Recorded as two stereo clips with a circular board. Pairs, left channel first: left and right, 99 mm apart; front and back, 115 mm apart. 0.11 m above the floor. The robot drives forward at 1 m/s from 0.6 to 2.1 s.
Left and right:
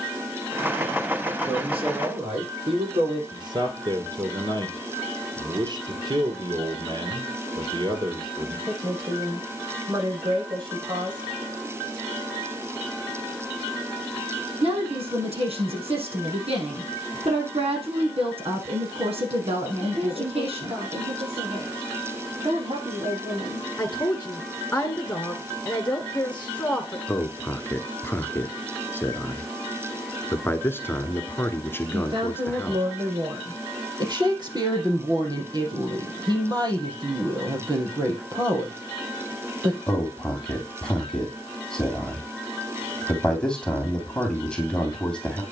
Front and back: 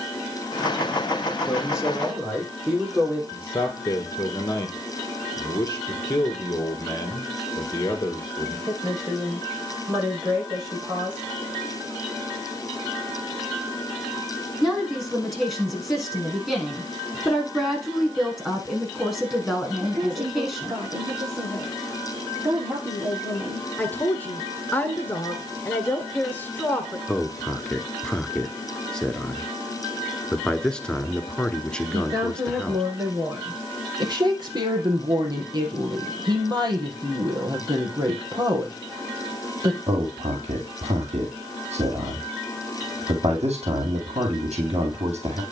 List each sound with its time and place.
1.5 s a man speaking: 90° right, 5 m; by 3.2 s 100° right, 5 m
3.3 s a man speaking: 65° right, 2.5 m
8.7 s a woman speaking: 130° right, 7.5 m
14.6 s a woman speaking: 95° right, 6 m
19.8 s a woman speaking: 125° right, 6.5 m
23.8 s a woman speaking: 50° left, 1.5 m
27.1 s a man speaking: 70° left, 1.1 m
31.9 s a woman speaking: 125° right, 5 m
34.0 s a woman speaking: 130° right, 4 m
39.9 s a man speaking: 175° left, 3 m